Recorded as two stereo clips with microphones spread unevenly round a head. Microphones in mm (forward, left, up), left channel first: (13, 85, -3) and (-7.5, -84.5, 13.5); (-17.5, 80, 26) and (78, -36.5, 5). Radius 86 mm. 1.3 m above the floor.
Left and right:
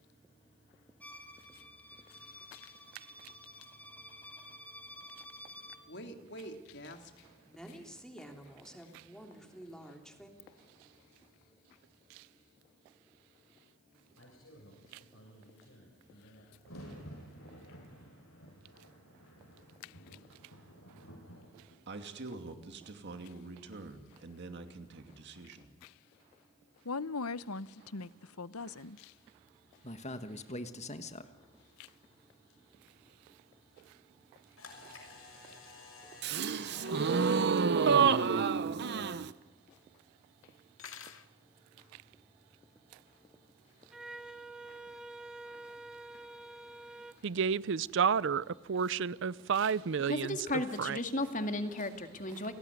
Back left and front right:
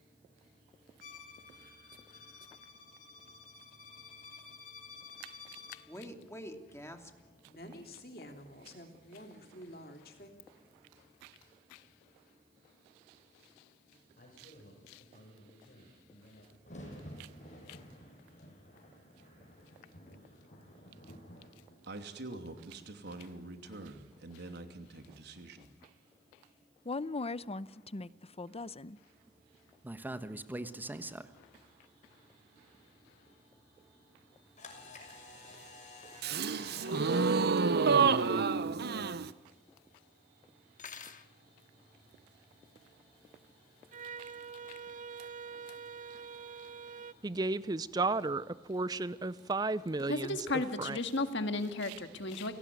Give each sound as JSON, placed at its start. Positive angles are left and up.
{"t": 1.0, "sound": "a violin", "azimuth_deg": 165, "distance_m": 2.0}
{"t": 5.9, "sound": "a woman speaking", "azimuth_deg": 55, "distance_m": 3.0}
{"t": 7.5, "sound": "a woman speaking", "azimuth_deg": 170, "distance_m": 3.0}
{"t": 10.4, "sound": "a ringtone", "azimuth_deg": 105, "distance_m": 1.5}
{"t": 14.2, "sound": "a man speaking", "azimuth_deg": 95, "distance_m": 7.0}
{"t": 16.7, "sound": "a crack", "azimuth_deg": 90, "distance_m": 7.5}
{"t": 21.9, "sound": "a man speaking", "azimuth_deg": -70, "distance_m": 2.5}
{"t": 26.9, "sound": "a woman speaking", "azimuth_deg": 80, "distance_m": 0.7}
{"t": 29.8, "sound": "a man speaking", "azimuth_deg": 30, "distance_m": 1.3}
{"t": 34.6, "sound": "a camera shutter", "azimuth_deg": 90, "distance_m": 6.5}
{"t": 36.2, "sound": "a gasp", "azimuth_deg": -65, "distance_m": 0.9}
{"t": 40.8, "sound": "cutlery clinking", "azimuth_deg": 100, "distance_m": 1.6}
{"t": 43.9, "sound": "a violin", "azimuth_deg": -10, "distance_m": 1.2}
{"t": 47.2, "sound": "a woman speaking", "azimuth_deg": -115, "distance_m": 0.7}
{"t": 50.0, "sound": "a woman speaking", "azimuth_deg": 130, "distance_m": 2.0}